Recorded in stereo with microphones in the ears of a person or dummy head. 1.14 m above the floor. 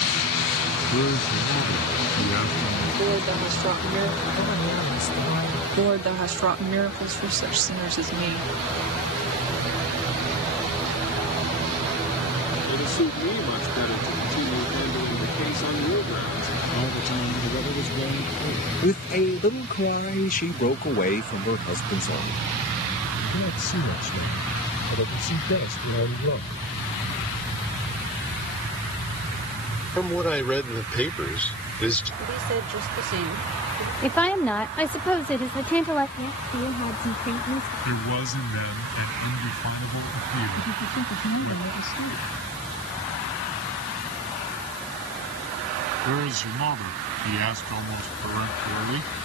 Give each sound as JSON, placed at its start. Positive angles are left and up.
{"t": 0.9, "sound": "a man speaking", "side_deg": 65}
{"t": 3.0, "sound": "a woman speaking", "side_deg": -50}
{"t": 4.3, "sound": "a man speaking", "side_deg": 55}
{"t": 5.8, "sound": "a woman speaking", "side_deg": -80}
{"t": 12.7, "sound": "a man speaking", "side_deg": 80}
{"t": 16.7, "sound": "a man speaking", "side_deg": 45}
{"t": 18.8, "sound": "a man speaking", "side_deg": 40}
{"t": 23.2, "sound": "a man speaking", "side_deg": 75}
{"t": 29.9, "sound": "a man speaking", "side_deg": 10}
{"t": 32.2, "sound": "a woman speaking", "side_deg": -70}
{"t": 34.0, "sound": "a woman speaking", "side_deg": 10}
{"t": 36.2, "sound": "a woman speaking", "side_deg": 35}
{"t": 37.9, "sound": "a man speaking", "side_deg": 75}
{"t": 40.6, "sound": "a woman speaking", "side_deg": 75}
{"t": 46.0, "sound": "a man speaking", "side_deg": -75}